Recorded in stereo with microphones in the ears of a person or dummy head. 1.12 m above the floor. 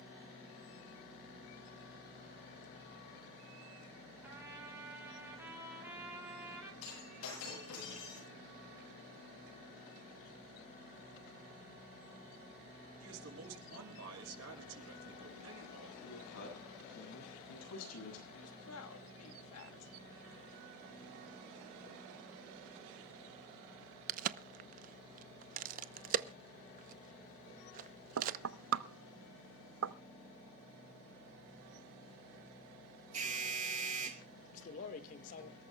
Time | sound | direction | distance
4.2 | a trumpet | 15° right (ahead or behind) | 8.5 m
6.8 | breaking glass | 85° left | 9.5 m
13.0 | a man speaking | 85° right | 6 m
16.0 | a man speaking | 85° left | 7 m
18.3 | a woman speaking | 80° left | 2 m
24.1 | a crack | 40° right (ahead or behind) | 0.6 m
28.2 | knocking | 80° right | 0.6 m
33.1 | an alarm | 45° right (ahead or behind) | 1.2 m
34.5 | a man speaking | 45° left (ahead or behind) | 1.5 m